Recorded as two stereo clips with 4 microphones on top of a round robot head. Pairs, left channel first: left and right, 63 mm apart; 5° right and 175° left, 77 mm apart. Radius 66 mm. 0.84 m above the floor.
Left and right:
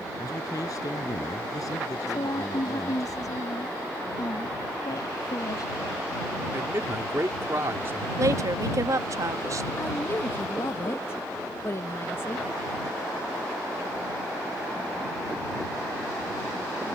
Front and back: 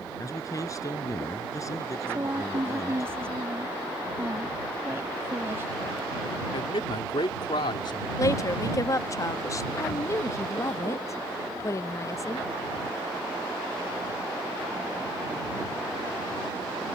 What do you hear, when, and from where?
0.2 s a man speaking: 45° left
2.1 s a woman speaking: 115° left
6.5 s a man speaking: 30° right
8.2 s a woman speaking: 50° right
9.8 s a woman speaking: 40° left